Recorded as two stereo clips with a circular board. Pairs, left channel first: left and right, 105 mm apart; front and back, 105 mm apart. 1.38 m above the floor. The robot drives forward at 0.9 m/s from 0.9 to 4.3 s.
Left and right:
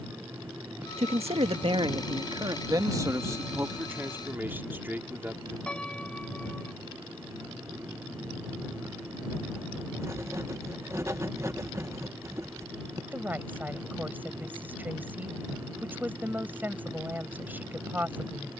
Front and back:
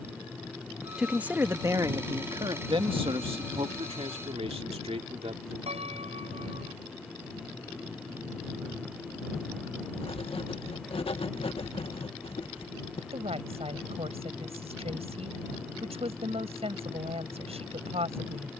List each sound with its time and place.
1.0 s a man speaking: 95° right; by 2.6 s 140° right
2.7 s a man speaking: 140° right; by 5.6 s 160° right
5.7 s a piano: 170° left
10.0 s writing: 30° right
13.1 s a woman speaking: 160° right